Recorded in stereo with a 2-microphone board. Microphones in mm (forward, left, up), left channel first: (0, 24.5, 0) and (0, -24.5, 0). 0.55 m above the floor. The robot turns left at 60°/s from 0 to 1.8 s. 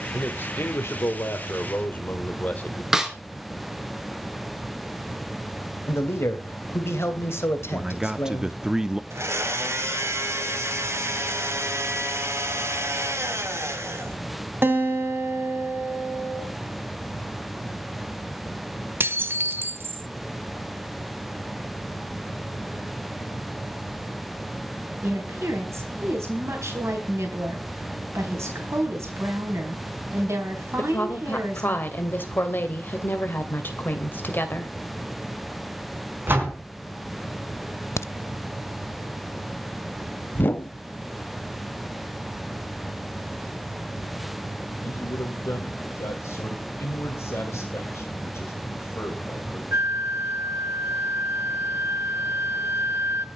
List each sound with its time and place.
0.1 s a man speaking: 145° left, 2 m; by 2.8 s 45° left, 2 m
2.9 s a snare drum: 10° right (ahead or behind), 2 m
5.9 s a man speaking: 60° left (ahead or behind), 2.5 m
7.7 s a man speaking: 15° right (ahead or behind), 0.6 m
9.1 s a blender: 75° right (ahead or behind), 3.5 m
14.6 s a guitar: 55° right (ahead or behind), 3.5 m
19.0 s dishes clattering: 50° right (ahead or behind), 1.0 m
25.0 s a woman speaking: 75° right (ahead or behind), 4 m
30.8 s a woman speaking: 45° left (ahead or behind), 2.5 m
36.3 s a door slam: 45° right (ahead or behind), 5 m
38.0 s a crack: 70° left (ahead or behind), 0.6 m
40.4 s a whoosh: 40° left (ahead or behind), 0.7 m
44.8 s a man speaking: 70° left (ahead or behind), 3 m
49.7 s a flute: 55° right (ahead or behind), 1.3 m